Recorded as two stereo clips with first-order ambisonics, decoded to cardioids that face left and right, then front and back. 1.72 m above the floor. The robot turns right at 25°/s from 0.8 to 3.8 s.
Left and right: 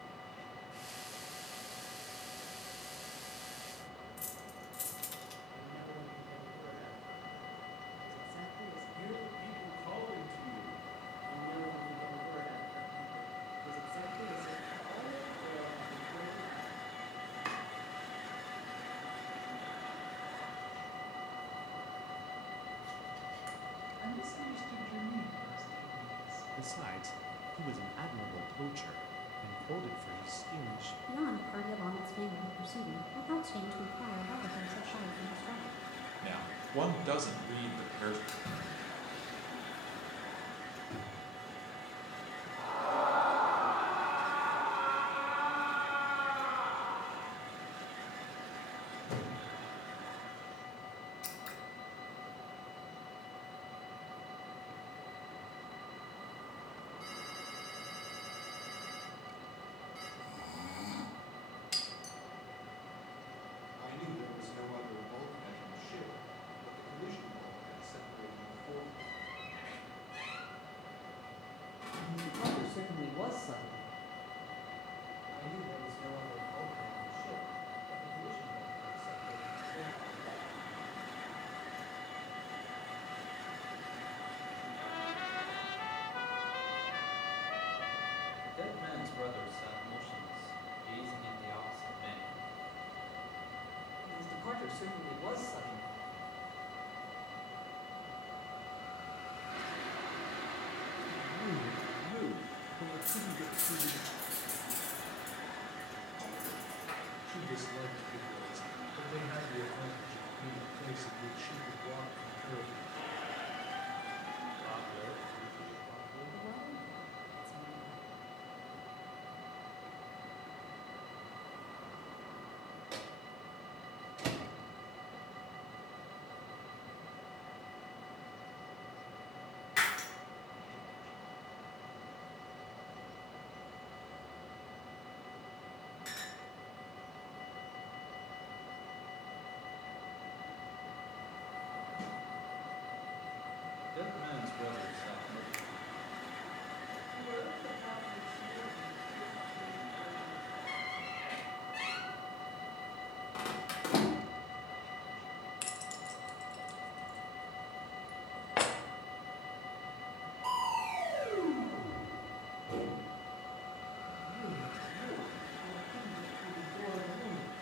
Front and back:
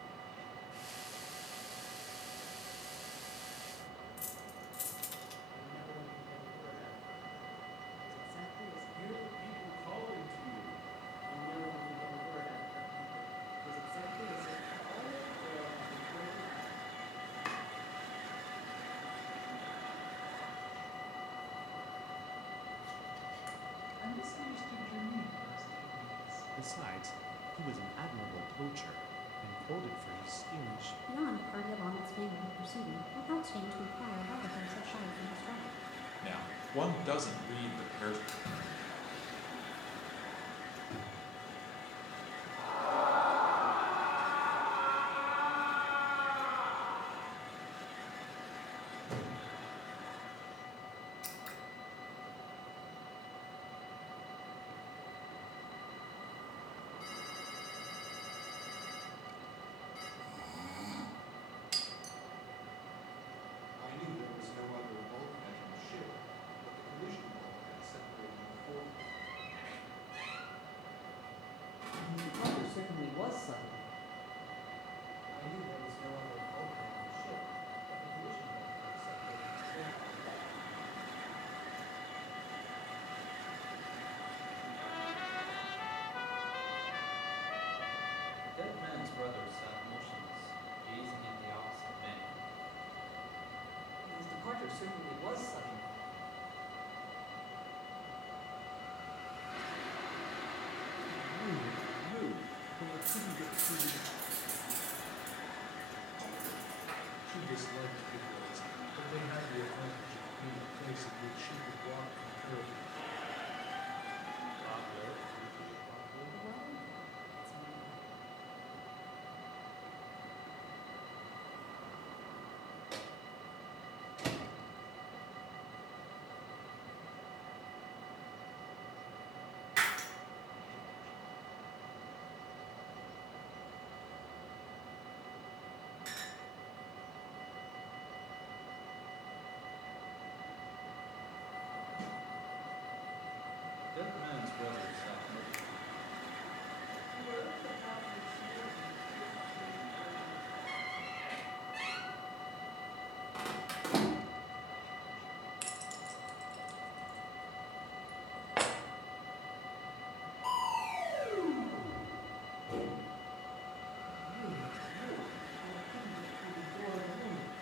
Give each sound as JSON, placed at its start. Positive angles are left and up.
{"t": 4.2, "sound": "keys jangling", "azimuth_deg": 35, "distance_m": 0.6}
{"t": 5.5, "sound": "a woman speaking", "azimuth_deg": -65, "distance_m": 1.4}
{"t": 8.9, "sound": "a man speaking", "azimuth_deg": 110, "distance_m": 2.0}
{"t": 11.3, "sound": "a woman speaking", "azimuth_deg": -90, "distance_m": 1.3}
{"t": 17.4, "sound": "chopping", "azimuth_deg": -50, "distance_m": 1.4}
{"t": 24.0, "sound": "a woman speaking", "azimuth_deg": -55, "distance_m": 1.8}
{"t": 26.6, "sound": "a man speaking", "azimuth_deg": -135, "distance_m": 0.6}
{"t": 31.1, "sound": "a woman speaking", "azimuth_deg": 30, "distance_m": 0.7}
{"t": 36.2, "sound": "a man speaking", "azimuth_deg": -65, "distance_m": 1.2}
{"t": 38.3, "sound": "a splash", "azimuth_deg": 15, "distance_m": 2.0}
{"t": 42.5, "sound": "a scream", "azimuth_deg": 0, "distance_m": 5.0}
{"t": 49.1, "sound": "a whoosh", "azimuth_deg": 115, "distance_m": 1.4}
{"t": 51.2, "sound": "scissors", "azimuth_deg": 70, "distance_m": 0.9}
{"t": 57.0, "sound": "a ringtone", "azimuth_deg": -25, "distance_m": 5.0}
{"t": 60.2, "sound": "snoring", "azimuth_deg": 105, "distance_m": 1.0}
{"t": 61.7, "sound": "breaking glass", "azimuth_deg": 165, "distance_m": 1.3}
{"t": 63.8, "sound": "a man speaking", "azimuth_deg": 155, "distance_m": 3.0}
{"t": 69.0, "sound": "a squeak", "azimuth_deg": -175, "distance_m": 4.0}
{"t": 72.0, "sound": "a man speaking", "azimuth_deg": 25, "distance_m": 1.0}
{"t": 75.3, "sound": "a man speaking", "azimuth_deg": 160, "distance_m": 4.5}
{"t": 80.3, "sound": "a pop", "azimuth_deg": -45, "distance_m": 4.5}
{"t": 84.8, "sound": "a trumpet", "azimuth_deg": 60, "distance_m": 0.6}
{"t": 88.5, "sound": "a man speaking", "azimuth_deg": 150, "distance_m": 2.5}
{"t": 94.0, "sound": "a man speaking", "azimuth_deg": 150, "distance_m": 4.5}
{"t": 99.5, "sound": "boiling", "azimuth_deg": -70, "distance_m": 1.7}
{"t": 101.1, "sound": "a man speaking", "azimuth_deg": 45, "distance_m": 1.0}
{"t": 103.0, "sound": "keys jangling", "azimuth_deg": 170, "distance_m": 4.0}
{"t": 107.3, "sound": "a man speaking", "azimuth_deg": -10, "distance_m": 1.3}
{"t": 113.0, "sound": "a squeak", "azimuth_deg": 80, "distance_m": 1.1}
{"t": 114.6, "sound": "a man speaking", "azimuth_deg": -135, "distance_m": 0.8}
{"t": 116.3, "sound": "a woman speaking", "azimuth_deg": 65, "distance_m": 1.1}
{"t": 122.9, "sound": "a microwave", "azimuth_deg": -125, "distance_m": 0.8}
{"t": 129.8, "sound": "breaking glass", "azimuth_deg": 155, "distance_m": 2.5}
{"t": 136.1, "sound": "a clink", "azimuth_deg": 170, "distance_m": 1.6}
{"t": 142.0, "sound": "a snare drum", "azimuth_deg": 160, "distance_m": 3.0}
{"t": 143.8, "sound": "a man speaking", "azimuth_deg": -140, "distance_m": 1.5}
{"t": 145.5, "sound": "a finger snap", "azimuth_deg": -70, "distance_m": 0.6}
{"t": 147.1, "sound": "a woman speaking", "azimuth_deg": -40, "distance_m": 4.5}
{"t": 150.7, "sound": "a squeak", "azimuth_deg": 110, "distance_m": 1.4}
{"t": 155.6, "sound": "keys jangling", "azimuth_deg": 110, "distance_m": 0.8}
{"t": 160.4, "sound": "crushing", "azimuth_deg": -70, "distance_m": 2.0}
{"t": 164.1, "sound": "a man speaking", "azimuth_deg": -170, "distance_m": 1.4}